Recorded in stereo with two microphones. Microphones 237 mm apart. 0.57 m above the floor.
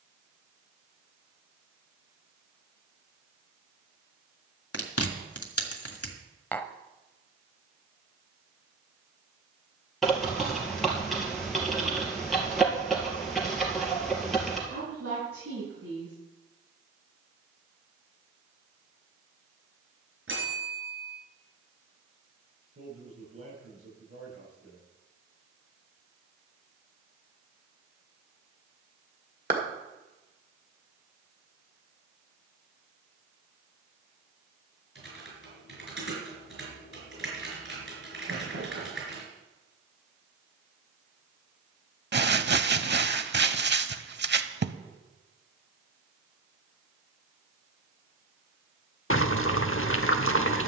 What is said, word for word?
I would like tea, please. Soldiers with lanterns at the guardhouse there.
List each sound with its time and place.
4.7 s chewing: 80° left, 1.6 m
6.5 s tapping: 5° left (ahead or behind), 0.7 m
10.0 s a bird: centre (ahead or behind), 2.5 m
14.7 s a woman speaking: 75° right (ahead or behind), 5.5 m
20.3 s a bell: 60° right (ahead or behind), 4 m
22.8 s a man speaking: 75° right (ahead or behind), 7 m
29.5 s a clap: 45° right (ahead or behind), 1.9 m
35.0 s typing on a keyboard: 55° right (ahead or behind), 4.5 m
38.2 s crumpling: 80° right, 5.5 m
42.1 s crumpling: 50° right (ahead or behind), 0.7 m
49.1 s boiling: 60° left (ahead or behind), 0.9 m